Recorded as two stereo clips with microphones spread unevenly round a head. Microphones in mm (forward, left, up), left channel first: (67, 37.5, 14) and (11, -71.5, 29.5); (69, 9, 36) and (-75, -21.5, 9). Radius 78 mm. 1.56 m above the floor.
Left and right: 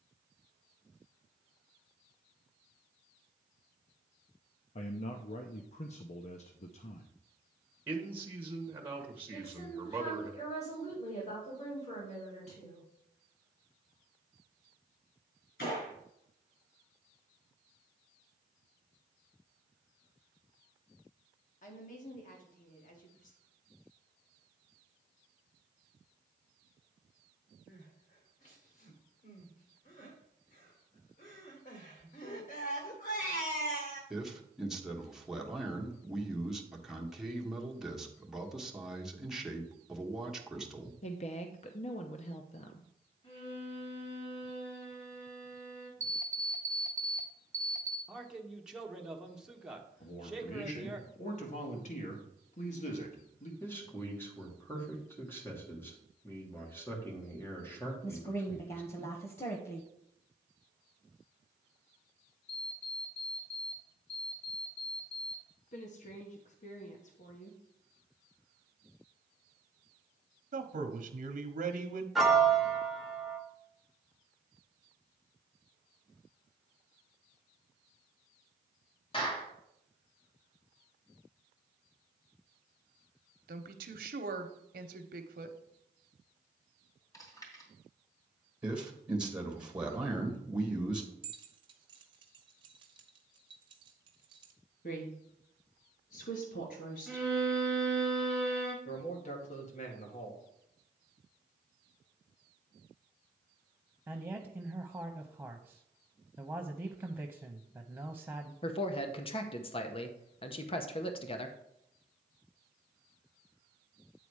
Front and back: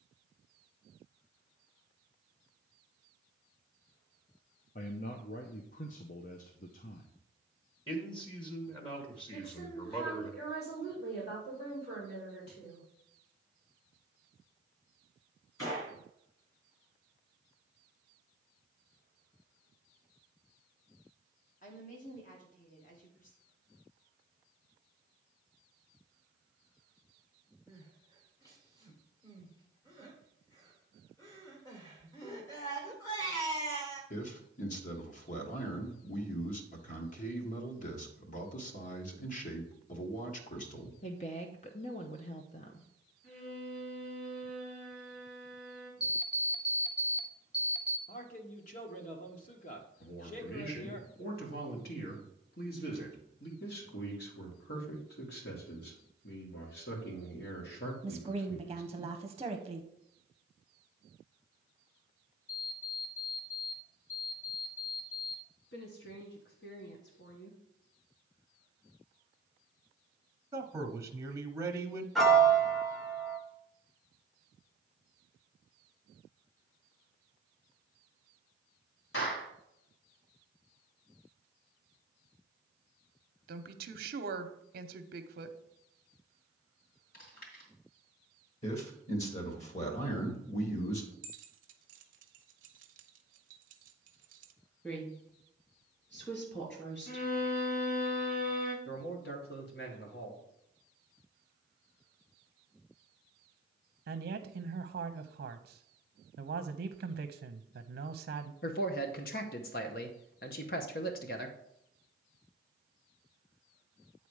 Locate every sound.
4.8 s a man speaking: 35° left, 0.6 m
7.9 s a man speaking: 45° right, 1.3 m
9.3 s a woman speaking: 35° left, 4 m
15.6 s a gunshot: 75° left, 4.5 m
21.6 s a woman speaking: 50° left, 2 m
27.7 s crying: 70° left, 1.8 m
34.1 s a man speaking: 30° right, 1.4 m
41.0 s a woman speaking: 35° left, 0.7 m
43.2 s a violin: 25° left, 4 m
46.0 s an alarm clock: 75° right, 0.7 m
48.1 s a man speaking: 30° right, 1.4 m
50.0 s a man speaking: 40° left, 2 m
53.6 s a man speaking: 10° right, 2.0 m
58.0 s a woman speaking: 115° left, 0.8 m
62.5 s an alarm clock: 25° left, 1.5 m
65.7 s a woman speaking: 35° left, 1.1 m
70.5 s a man speaking: 95° right, 1.0 m
72.2 s a piano: 45° right, 0.8 m
79.1 s a clap: 15° left, 3 m
83.5 s a woman speaking: 140° right, 0.8 m
87.1 s chewing: straight ahead, 3 m
88.6 s a man speaking: 35° right, 1.8 m
91.2 s keys jangling: 145° right, 0.8 m
94.8 s a woman speaking: 85° left, 3 m
97.1 s a violin: 25° right, 2.5 m
98.8 s a man speaking: 40° left, 1.9 m
104.1 s a man speaking: 165° left, 0.6 m
108.6 s a man speaking: 20° left, 0.8 m